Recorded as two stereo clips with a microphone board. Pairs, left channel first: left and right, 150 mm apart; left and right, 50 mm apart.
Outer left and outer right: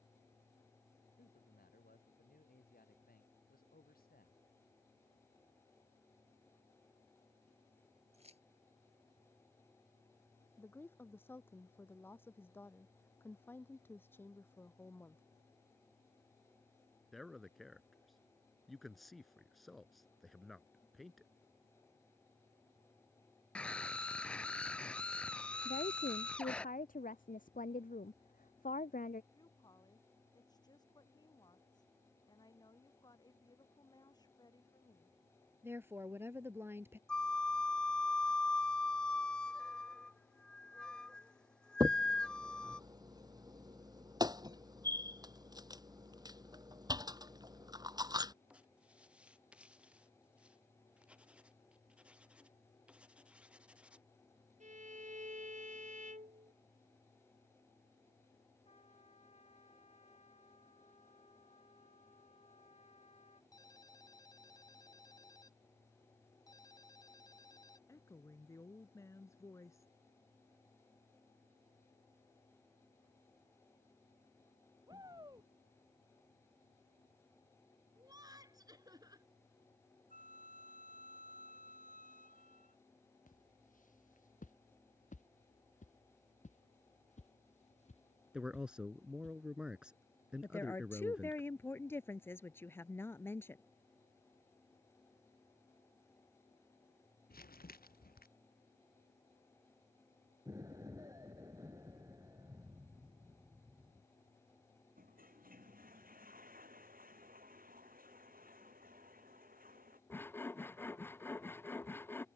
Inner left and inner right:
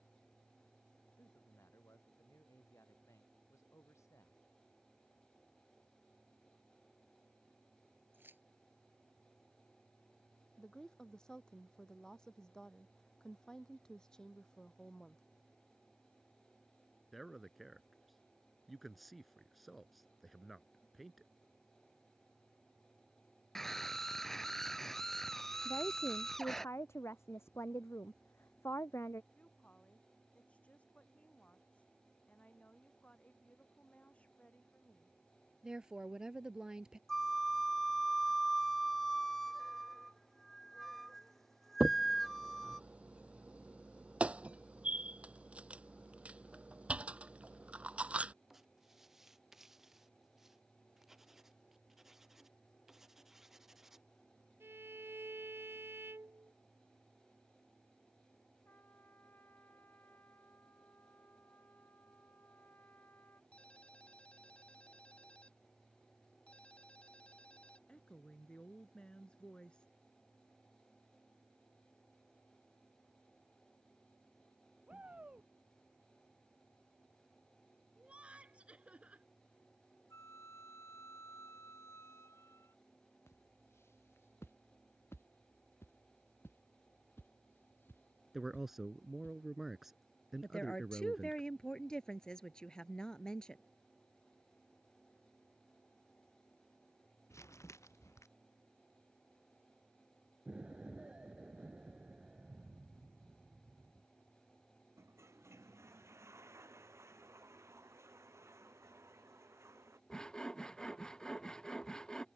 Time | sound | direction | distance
1.2 | a man speaking | 80° left | ?
8.1 | keys jangling | 45° right (ahead or behind) | ?
10.6 | a woman speaking | 15° left (ahead or behind) | ?
17.1 | a man speaking | centre (ahead or behind) | ?
23.6 | a scream | 5° left (ahead or behind) | ?
25.6 | a woman speaking | 65° left (ahead or behind) | ?
29.3 | a woman speaking | 25° left (ahead or behind) | ?
35.6 | a woman speaking | 15° right (ahead or behind) | ?
37.1 | a flute | 5° left (ahead or behind) | ?
41.8 | a crack | 25° right (ahead or behind) | ?
48.5 | writing | 5° right (ahead or behind) | ?
54.6 | a violin | 55° right (ahead or behind) | ?
58.6 | a trumpet | 45° left (ahead or behind) | ?
63.5 | a ringtone | 25° left (ahead or behind) | ?
67.9 | a woman speaking | 20° left (ahead or behind) | ?
74.9 | a shout | 25° right (ahead or behind) | ?
78.0 | laughter | 25° right (ahead or behind) | ?
80.1 | a flute | 70° left (ahead or behind) | ?
83.3 | footsteps | 65° left (ahead or behind) | ?
88.3 | a man speaking | 5° right (ahead or behind) | ?
90.4 | a woman speaking | 15° left (ahead or behind) | ?
97.3 | crumpling | 85° left | ?
100.5 | an explosion | 25° right (ahead or behind) | ?
105.0 | a toilet flushing | 70° right (ahead or behind) | ?
110.1 | sawing | 15° left (ahead or behind) | ?